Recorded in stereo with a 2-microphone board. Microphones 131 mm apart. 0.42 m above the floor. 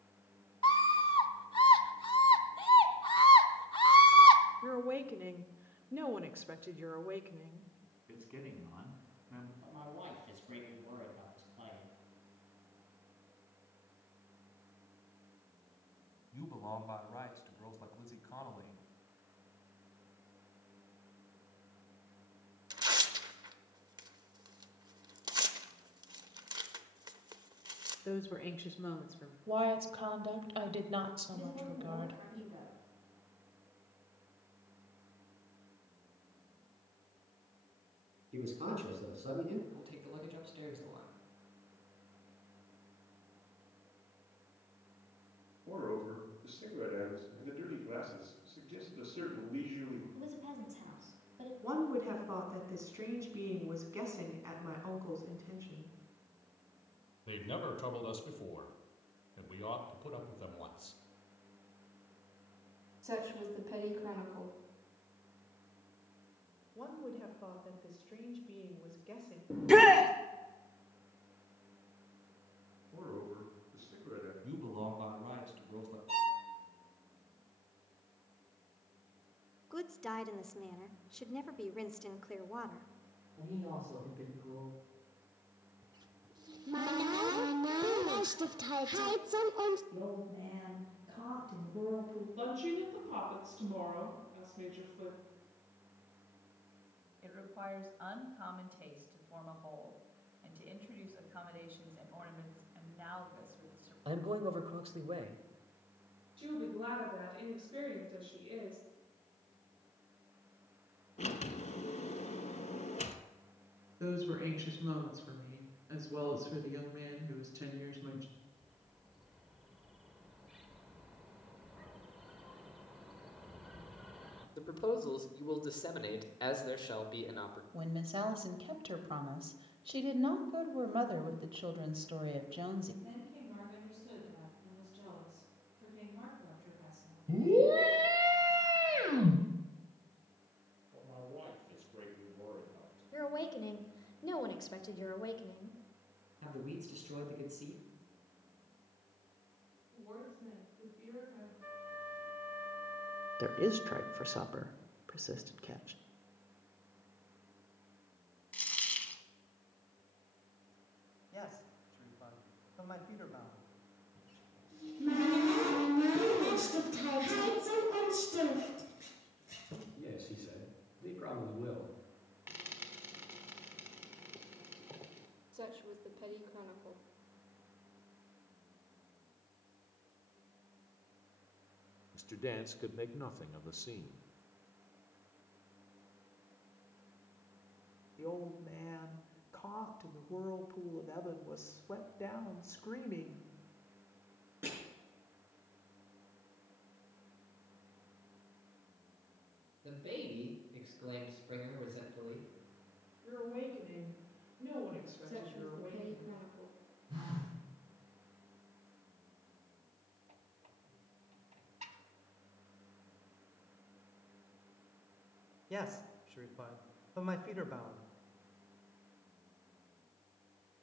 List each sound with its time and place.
0.6 s a scream: 40° left (ahead or behind), 0.9 m
4.6 s a woman speaking: 15° right (ahead or behind), 0.9 m
8.1 s a man speaking: 10° right (ahead or behind), 4 m
9.6 s a man speaking: 65° right (ahead or behind), 3.5 m
16.3 s a man speaking: 20° left (ahead or behind), 2 m
22.7 s tearing paper: 35° right (ahead or behind), 0.7 m
28.1 s a woman speaking: 20° left (ahead or behind), 1.1 m
29.5 s a woman speaking: 45° right (ahead or behind), 1.5 m
31.3 s a woman speaking: 50° right (ahead or behind), 4 m
38.3 s a man speaking: 60° right (ahead or behind), 4 m
39.7 s a man speaking: 50° right (ahead or behind), 4 m
45.7 s a man speaking: 55° right (ahead or behind), 7.5 m
50.1 s a woman speaking: 70° right (ahead or behind), 3.5 m
51.6 s a woman speaking: 25° right (ahead or behind), 4 m
57.3 s a man speaking: 50° left (ahead or behind), 1.8 m
63.0 s a woman speaking: 25° right (ahead or behind), 3 m
66.8 s a woman speaking: centre (ahead or behind), 1.9 m
69.5 s a shout: 5° right (ahead or behind), 0.9 m
72.9 s a man speaking: 25° right (ahead or behind), 5 m
74.4 s a man speaking: 70° right (ahead or behind), 3 m
76.1 s a violin: 50° right (ahead or behind), 8 m
79.7 s a woman speaking: 5° left (ahead or behind), 0.8 m
83.4 s a woman speaking: 20° right (ahead or behind), 6.5 m
85.8 s a cupboard door: 30° right (ahead or behind), 0.6 m
89.9 s a woman speaking: 40° right (ahead or behind), 7.5 m
92.4 s a woman speaking: 65° right (ahead or behind), 5 m
97.2 s a woman speaking: 15° right (ahead or behind), 2.5 m
104.0 s a man speaking: 50° right (ahead or behind), 1.3 m
106.4 s a woman speaking: 40° right (ahead or behind), 7.5 m
111.2 s a sliding door: 65° left (ahead or behind), 1.0 m
114.0 s a woman speaking: 25° right (ahead or behind), 5.5 m
118.3 s a bird: centre (ahead or behind), 1.6 m
124.6 s a man speaking: 40° left (ahead or behind), 1.5 m
127.7 s a woman speaking: 45° right (ahead or behind), 1.5 m
133.0 s a woman speaking: 25° right (ahead or behind), 8.5 m
137.3 s a scream: 30° right (ahead or behind), 2 m
140.9 s a man speaking: 50° right (ahead or behind), 7 m
143.1 s a woman speaking: 30° left (ahead or behind), 1.3 m
146.4 s a man speaking: 65° right (ahead or behind), 4 m
149.9 s a woman speaking: 10° right (ahead or behind), 4.5 m
151.6 s a flute: 15° right (ahead or behind), 1.0 m
153.4 s a woman speaking: 20° right (ahead or behind), 0.8 m
158.5 s a dropped coin: 10° left (ahead or behind), 0.9 m
161.3 s a man speaking: 30° left (ahead or behind), 2.0 m
164.2 s a cupboard door: 25° right (ahead or behind), 5 m
170.0 s a man speaking: 15° left (ahead or behind), 6 m
172.5 s frying: 20° right (ahead or behind), 1.4 m
175.5 s a woman speaking: 40° right (ahead or behind), 1.5 m
182.1 s a man speaking: 25° left (ahead or behind), 0.8 m
188.2 s a woman speaking: 20° left (ahead or behind), 1.4 m
194.6 s crushing: 20° right (ahead or behind), 5.5 m
199.8 s a man speaking: 50° right (ahead or behind), 6 m
203.2 s a woman speaking: 20° right (ahead or behind), 8 m
205.2 s a woman speaking: 70° right (ahead or behind), 5 m
207.1 s a phone buzzing: 40° right (ahead or behind), 9 m
210.3 s a squeak: 70° right (ahead or behind), 1.2 m
215.7 s a man speaking: 5° right (ahead or behind), 1.5 m